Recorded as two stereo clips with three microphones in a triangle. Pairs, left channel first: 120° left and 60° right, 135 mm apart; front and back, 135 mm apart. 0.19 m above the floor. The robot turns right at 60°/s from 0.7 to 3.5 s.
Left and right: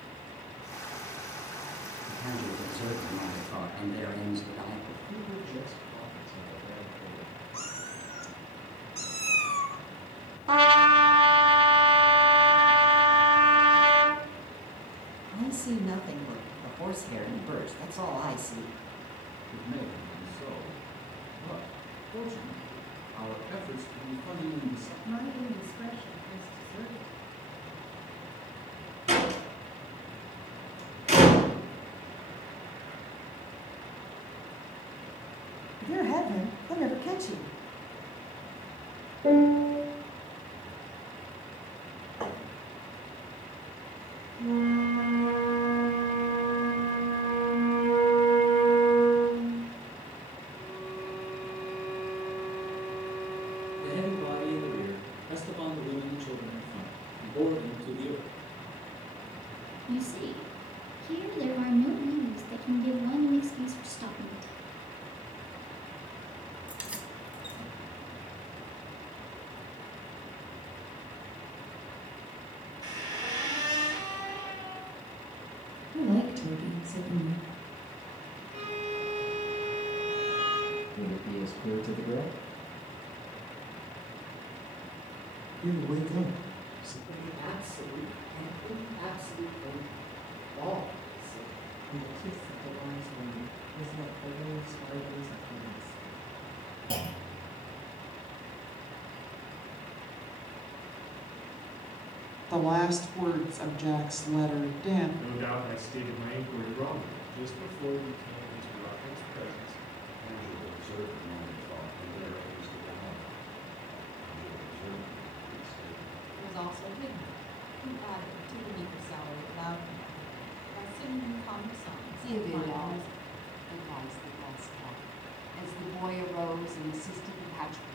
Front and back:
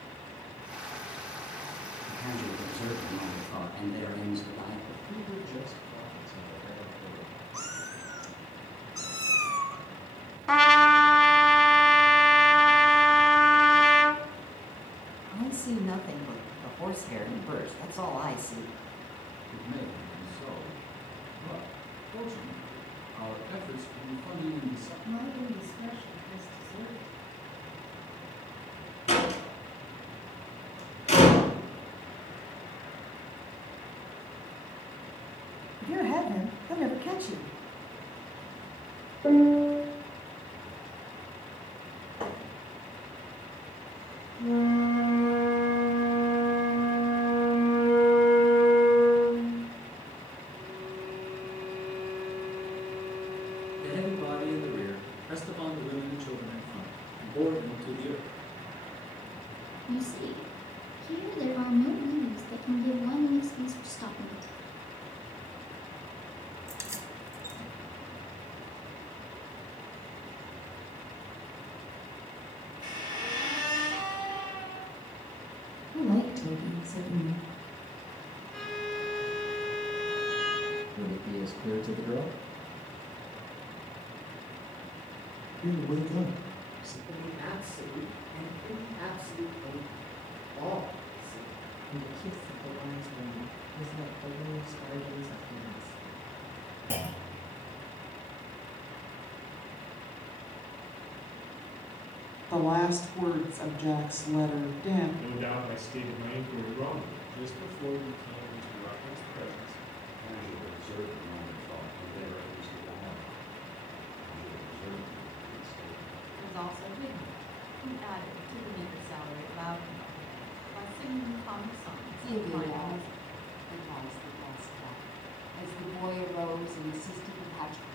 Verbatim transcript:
Casual observer might have thought, and there ends the Bible. Who were just prophets of the better I see nothing but the horsehair and birch. That's all I see. It may be so. But, fortunately, our efforts to be funny and deceptive. My indiscretion has deserved. If you're ahead of him, he'll never catch you. You see, here there are no news that can give one an excuse for stopping it. I like Toby, certainly. Would it be as clear to the girl? Here, wake up. Something absolute and absolutely all. In the kiss of the wise woman was like the low sparkles of glass. The last words of Jack's letter, Dan. No doubt I stated my inquiry wrong. Just before we came into Rockman's presence, Angela observed the moment thought, and there it was the Bible. Angela observed the statement. It was also written. He added to the meager salary allowed him by singing comic songs. Xavier advised the last talk. As the boy arose and assisted the patchwork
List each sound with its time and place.
2.1 s a man speaking: 115° right, 1.6 m; by 4.8 s 30° right, 1.6 m
4.9 s a man speaking: 65° right, 1.8 m
7.5 s a cat meowing: 125° left, 0.9 m
10.5 s a trumpet: 90° right, 0.7 m
15.3 s a man speaking: 70° right, 1.3 m
19.5 s a man speaking: 120° right, 2.5 m
25.0 s a woman speaking: 165° right, 2 m
29.1 s a door slam: 30° right, 1.4 m
35.8 s a man speaking: 130° left, 1.0 m
39.2 s a piano: 75° right, 3 m
42.2 s a thud: 135° right, 3.5 m
44.4 s a flute: 65° right, 3.5 m
50.6 s a violin: 155° right, 1.6 m
53.8 s a man speaking: 85° right, 2.5 m
59.9 s a woman speaking: 55° right, 1.6 m
66.7 s keys jangling: 130° right, 0.8 m
72.8 s a squeak: 120° right, 3.5 m
75.9 s a woman speaking: 60° right, 2.5 m
78.5 s a violin: 90° right, 0.9 m
81.0 s a man speaking: 105° left, 1.7 m
85.6 s a man speaking: 40° right, 1.7 m
87.1 s a man speaking: 105° right, 4 m
91.9 s a woman speaking: 95° right, 1.0 m
96.9 s a clunk: 105° right, 0.8 m
102.5 s a woman speaking: 35° left, 1.1 m
105.2 s a man speaking: 170° right, 3 m
107.3 s a man speaking: 35° right, 1.5 m
110.1 s a man speaking: 95° right, 3.5 m
116.4 s a woman speaking: 110° left, 1.1 m
122.2 s a woman speaking: 25° left, 1.4 m